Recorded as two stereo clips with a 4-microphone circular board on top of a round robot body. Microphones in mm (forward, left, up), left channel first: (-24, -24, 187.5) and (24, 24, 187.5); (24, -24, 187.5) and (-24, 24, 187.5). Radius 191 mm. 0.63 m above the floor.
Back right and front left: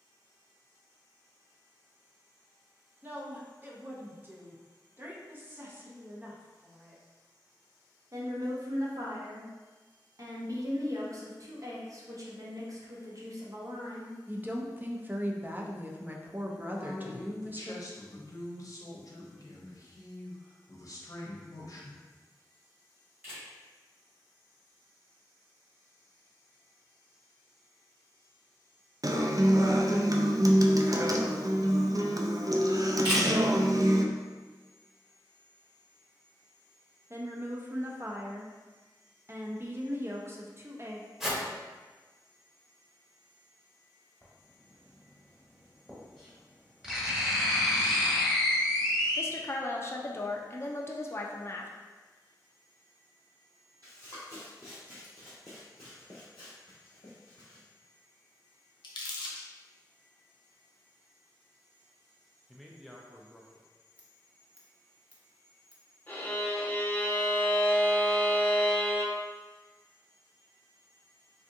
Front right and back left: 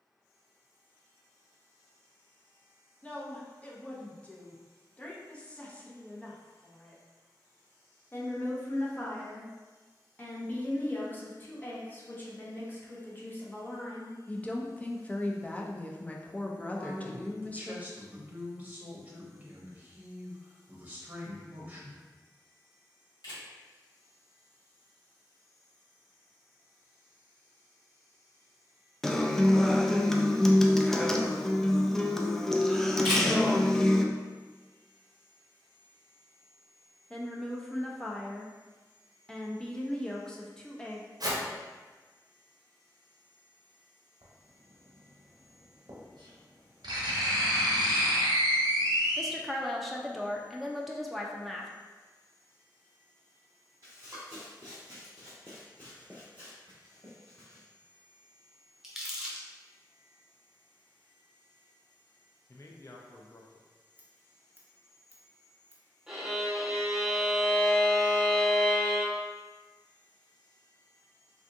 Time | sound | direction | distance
3.0 | a woman speaking | 10° left | 0.9 m
8.1 | a woman speaking | 10° left | 1.1 m
14.3 | a woman speaking | 5° left | 0.7 m
16.8 | a man speaking | 160° right | 0.8 m
23.2 | a camera shutter | 20° right | 1.5 m
29.0 | a guitar | 35° left | 0.5 m
33.0 | a camera shutter | 20° left | 1.9 m
37.1 | a woman speaking | 25° left | 0.8 m
41.2 | a whoosh | 130° left | 0.9 m
44.2 | writing | 130° left | 1.0 m
49.2 | a woman speaking | 135° right | 0.6 m
53.8 | running footsteps | 85° left | 1.1 m
58.8 | crumpling | 140° right | 0.5 m
62.5 | a man speaking | 45° right | 0.6 m
64.0 | scissors | 165° left | 1.2 m
66.1 | a violin | 150° right | 1.0 m